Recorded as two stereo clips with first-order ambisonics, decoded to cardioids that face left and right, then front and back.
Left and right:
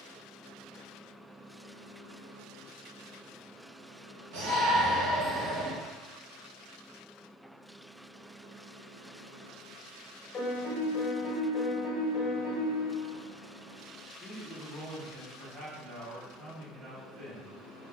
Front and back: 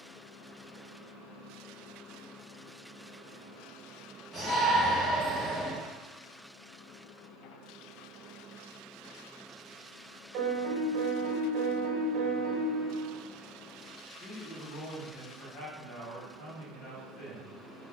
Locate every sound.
4.3 s a shout: 90° right, 1.0 m
10.3 s a piano: 140° left, 0.9 m
14.2 s a man speaking: 15° right, 1.3 m